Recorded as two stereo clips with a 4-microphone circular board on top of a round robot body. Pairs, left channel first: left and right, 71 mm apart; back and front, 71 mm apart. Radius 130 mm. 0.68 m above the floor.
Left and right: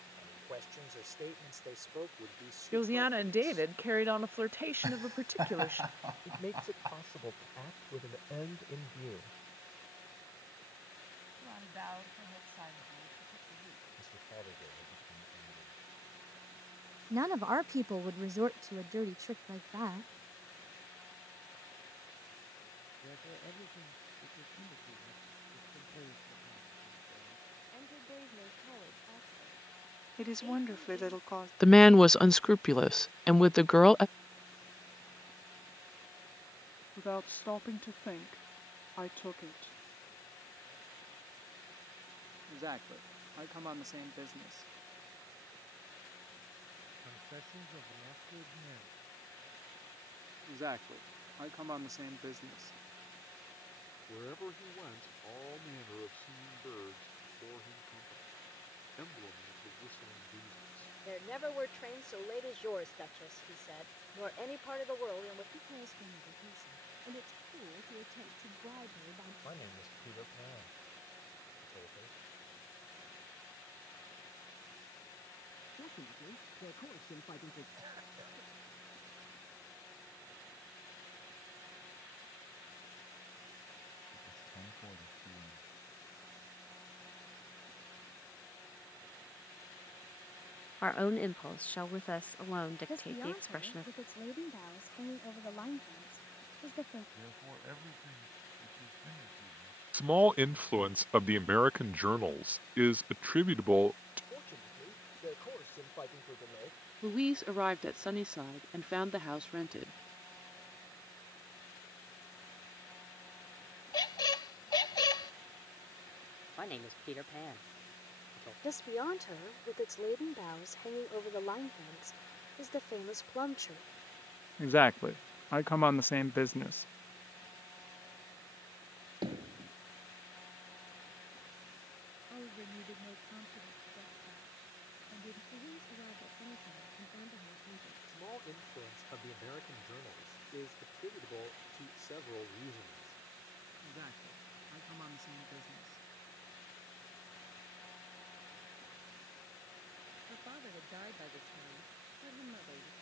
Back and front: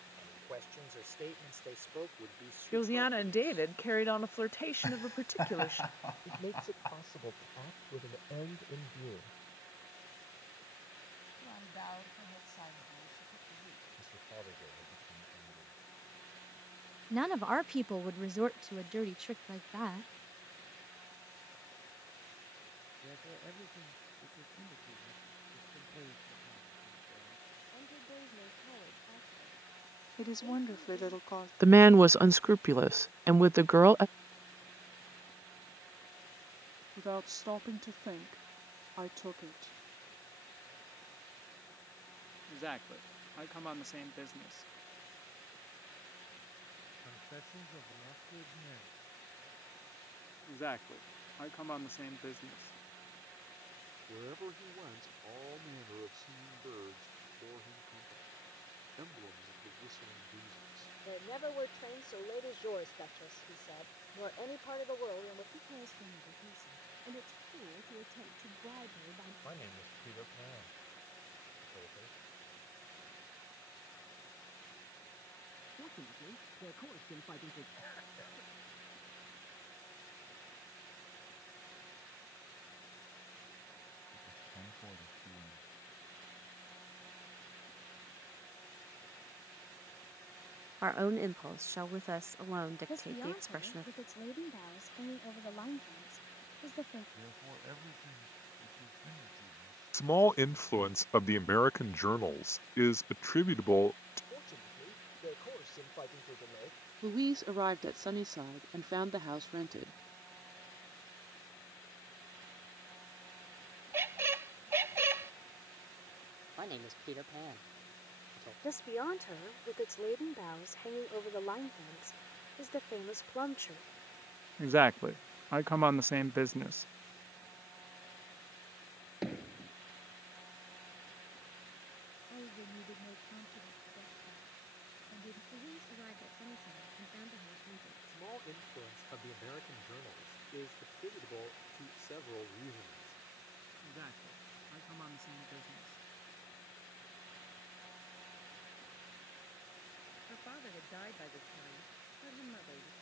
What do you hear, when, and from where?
0.2 s a man speaking: 50° right; by 3.7 s 60° right
2.7 s a woman speaking: 135° right
4.8 s laughter: 130° right
6.2 s a man speaking: 165° left
11.4 s a woman speaking: 155° right
14.0 s a man speaking: 80° left
17.1 s a woman speaking: 80° right
23.0 s a man speaking: 85° left
27.7 s a woman speaking: 175° left
30.2 s a woman speaking: 170° left
31.6 s a woman speaking: 15° left
37.0 s a woman speaking: 25° left
42.5 s a woman speaking: 85° right
47.0 s a man speaking: 130° right
50.5 s a woman speaking: 125° right
54.1 s a man speaking: 25° left
61.0 s a woman speaking: 170° left
65.5 s a woman speaking: 45° right
69.4 s a man speaking: 125° left
75.8 s a man speaking: 110° left
77.8 s a cough: 115° right
84.1 s a man speaking: 110° left
90.8 s a woman speaking: 30° left
92.9 s a woman speaking: 150° left
97.2 s a man speaking: 30° right
99.9 s a man speaking: 150° right
104.3 s a man speaking: 150° left
107.0 s a woman speaking: 15° right
113.9 s a squeak: 60° left
116.6 s a man speaking: 20° left
118.6 s a woman speaking: 130° left
124.6 s a woman speaking: 45° left
129.2 s hammering: 85° right
132.3 s a woman speaking: 175° left
135.5 s a woman speaking: 85° left
138.1 s a man speaking: 130° left
143.8 s a woman speaking: 50° right
150.3 s a woman speaking: 120° right